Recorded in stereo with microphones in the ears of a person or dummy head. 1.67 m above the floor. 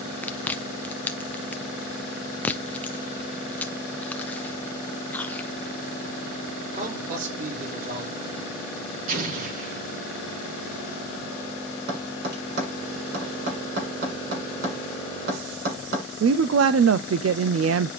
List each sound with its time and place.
0.2 s chewing: 10° left (ahead or behind), 0.5 m
6.7 s a man speaking: 50° right (ahead or behind), 5.5 m
9.1 s an explosion: 55° right (ahead or behind), 7 m
11.9 s tapping: 65° right (ahead or behind), 8 m
16.2 s a woman speaking: 85° right, 0.5 m